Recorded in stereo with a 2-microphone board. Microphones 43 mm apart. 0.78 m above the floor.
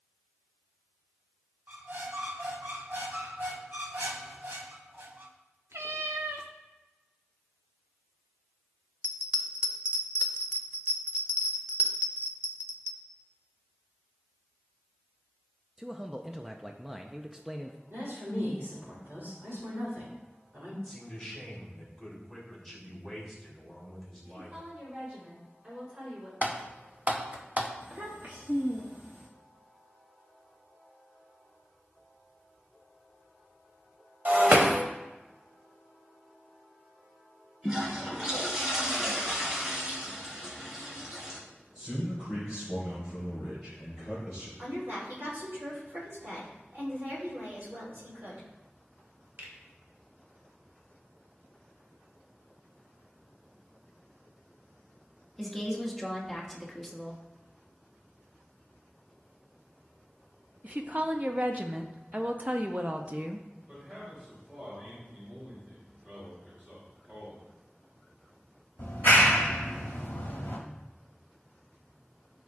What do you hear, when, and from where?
1.7 s a squeak: 50° right (ahead or behind), 0.8 m
5.7 s a cat meowing: 85° right, 0.7 m
9.0 s a bell: 25° right (ahead or behind), 0.7 m
15.8 s a man speaking: 15° right (ahead or behind), 0.5 m
17.9 s a woman speaking: 50° right (ahead or behind), 3 m
20.8 s a man speaking: 5° left (ahead or behind), 3 m
24.2 s a woman speaking: 30° right (ahead or behind), 3.5 m
26.4 s typing on a keyboard: 35° right (ahead or behind), 0.7 m
27.8 s a child speaking: 45° right (ahead or behind), 0.8 m
34.2 s breaking glass: 40° right (ahead or behind), 0.8 m
37.6 s a toilet flushing: 15° right (ahead or behind), 2 m
41.8 s a man speaking: 20° right (ahead or behind), 3.5 m
44.6 s a woman speaking: 55° right (ahead or behind), 3 m
49.4 s a finger snap: 55° right (ahead or behind), 1.5 m
55.4 s a woman speaking: centre (ahead or behind), 1.3 m
60.6 s a woman speaking: 35° right (ahead or behind), 0.5 m
63.7 s a man speaking: 40° right (ahead or behind), 4 m
68.8 s a clap: 55° left (ahead or behind), 1.6 m